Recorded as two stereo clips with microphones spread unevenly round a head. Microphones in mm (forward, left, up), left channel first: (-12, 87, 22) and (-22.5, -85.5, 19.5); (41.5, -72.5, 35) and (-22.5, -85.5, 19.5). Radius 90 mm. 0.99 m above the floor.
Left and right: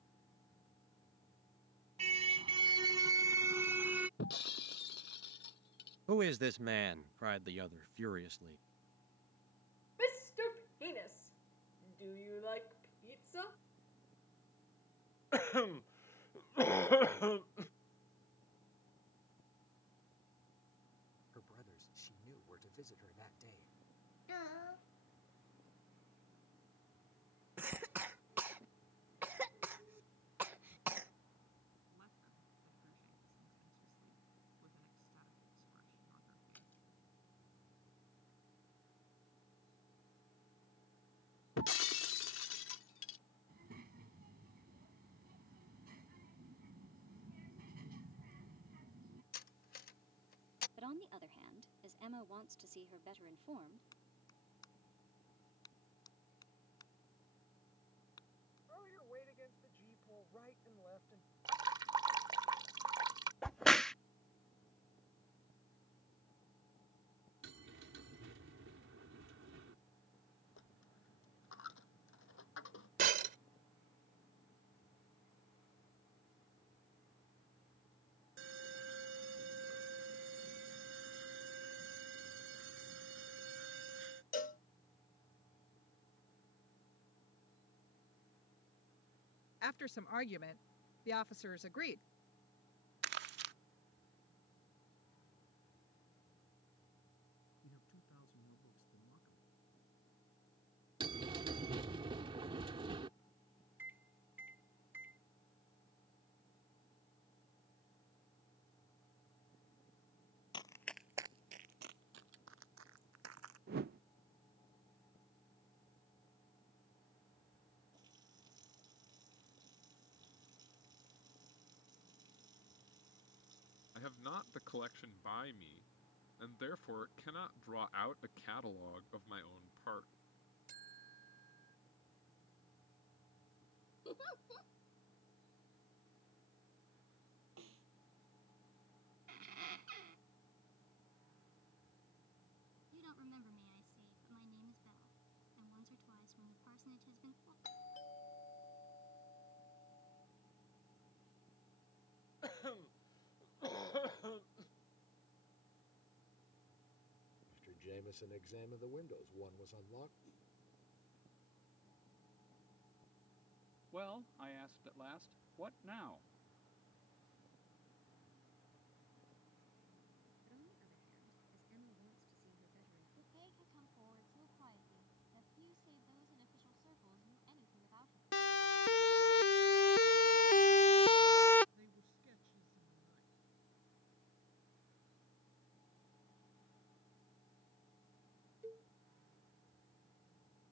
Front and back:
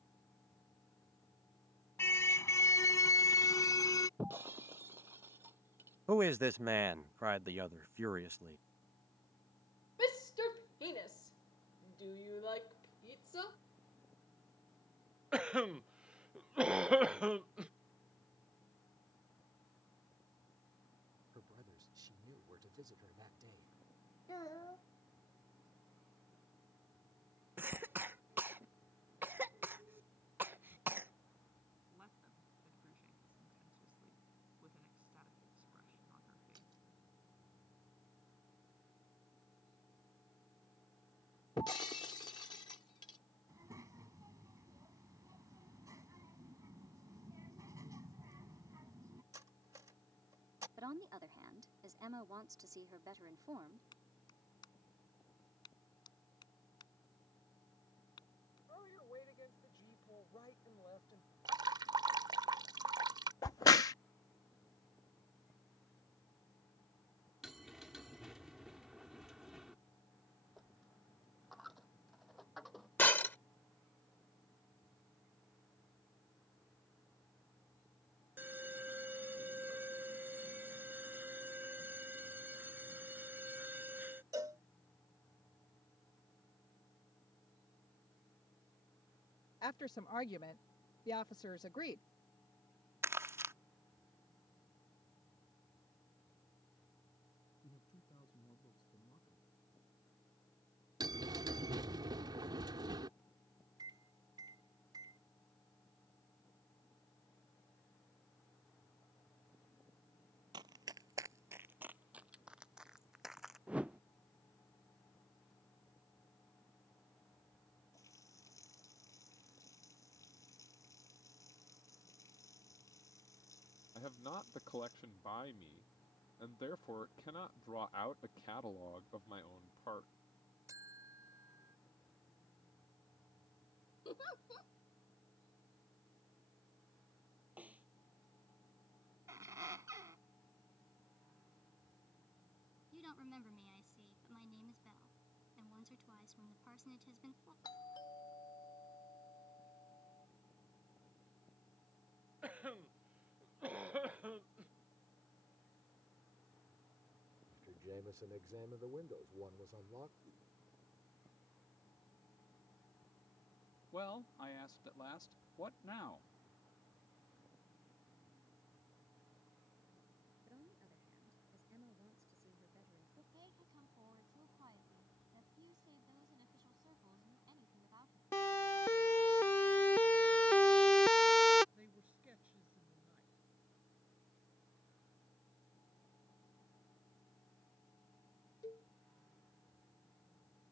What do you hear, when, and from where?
2.0 s a car horn: 35° right; by 4.1 s 10° right
4.2 s breaking glass: 115° left
6.1 s a man speaking: 120° right
10.0 s a shout: 10° left
15.3 s a cough: 155° left
21.3 s a man speaking: 160° left
24.3 s a child speaking: 80° left
27.6 s a cough: 165° right
31.9 s a woman speaking: 100° right
36.5 s a splash: 165° left
41.6 s breaking glass: 65° left
43.5 s a child speaking: 130° right
49.3 s cutlery clinking: 125° left
50.8 s a woman speaking: 150° right
53.9 s a clap: 15° left
58.7 s a woman speaking: 5° left
61.5 s dripping: 160° right
63.4 s a crack: straight ahead
67.4 s a bell: 85° right
70.6 s a dropped coin: 100° left
73.0 s breaking glass: 45° right
78.4 s an alarm: 110° right
84.3 s a cowbell: 130° left
89.6 s a woman speaking: 60° left
93.0 s crumpling: 120° right
97.6 s a man speaking: 65° left
101.0 s a bell: 155° right
103.8 s a microwave: 170° right
110.5 s running footsteps: 145° left; by 113.6 s 80° right
113.7 s a whoosh: 105° right
117.9 s a running tap: 25° right
124.0 s a man speaking: 65° left
130.7 s a buzzer: 130° right
134.1 s a giggle: 25° left
137.6 s a snare drum: 100° right
139.3 s a squeak: 125° right
142.9 s a woman speaking: 80° right
147.6 s a doorbell: 35° left
152.4 s a cough: 145° left
157.5 s a man speaking: 135° left
160.2 s a whoosh: 135° left
163.9 s a man speaking: 10° right
170.5 s a woman speaking: 125° right
173.3 s a woman speaking: 160° right
178.3 s a siren: 80° left; by 181.7 s 155° left
181.8 s a man speaking: 100° right
188.6 s a cowbell: 15° right